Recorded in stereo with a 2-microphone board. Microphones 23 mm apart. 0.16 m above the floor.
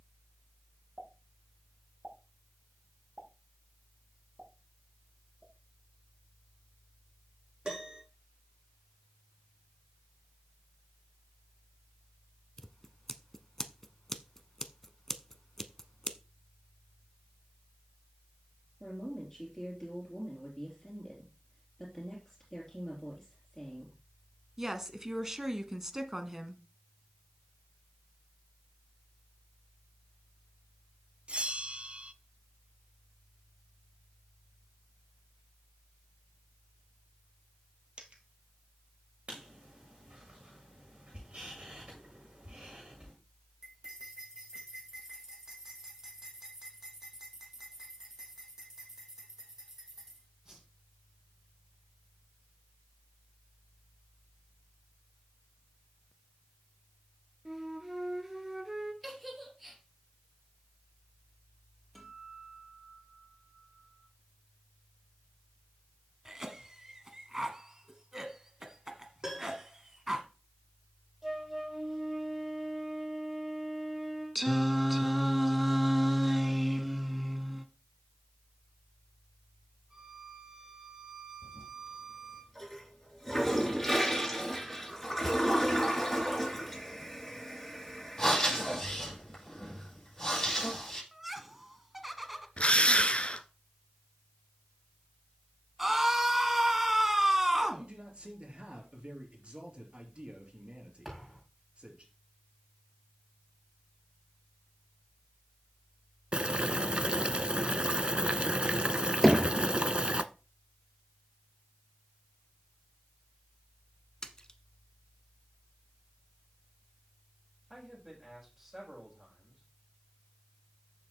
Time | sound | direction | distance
1.0 | a pop | 50° right (ahead or behind) | 4.5 m
7.7 | a piano | 30° right (ahead or behind) | 6 m
12.6 | scissors | 20° left (ahead or behind) | 0.8 m
18.8 | a woman speaking | 20° left (ahead or behind) | 3.5 m
24.6 | a woman speaking | 20° right (ahead or behind) | 1.2 m
31.3 | a bell | 60° right (ahead or behind) | 0.6 m
38.0 | a dropped coin | 65° right (ahead or behind) | 2.0 m
39.3 | writing | 50° right (ahead or behind) | 7.5 m
43.6 | cutlery clinking | 15° right (ahead or behind) | 4.5 m
50.5 | a whoosh | 30° right (ahead or behind) | 4.5 m
57.5 | a flute | 15° right (ahead or behind) | 2 m
59.0 | a giggle | 5° right (ahead or behind) | 3.5 m
62.0 | a guitar | 5° left (ahead or behind) | 4.5 m
66.2 | a cough | 20° right (ahead or behind) | 1.2 m
69.2 | a piano | 25° right (ahead or behind) | 6.5 m
71.2 | a flute | 5° right (ahead or behind) | 3 m
74.3 | singing | 5° right (ahead or behind) | 0.9 m
79.9 | a violin | 25° right (ahead or behind) | 8 m
81.4 | a toilet flushing | 10° left (ahead or behind) | 2.5 m
88.2 | breathing | 15° left (ahead or behind) | 6 m
91.1 | laughter | 5° right (ahead or behind) | 1.3 m
92.6 | a drill | 65° left (ahead or behind) | 0.8 m
95.8 | a scream | 15° right (ahead or behind) | 1.1 m
97.8 | a man speaking | 60° right (ahead or behind) | 3.5 m
101.0 | a thud | centre (ahead or behind) | 8 m
106.3 | boiling | 45° right (ahead or behind) | 0.6 m
109.2 | hammering | 15° left (ahead or behind) | 1.0 m
114.2 | a splash | 35° left (ahead or behind) | 1.0 m
117.7 | a man speaking | 10° right (ahead or behind) | 8 m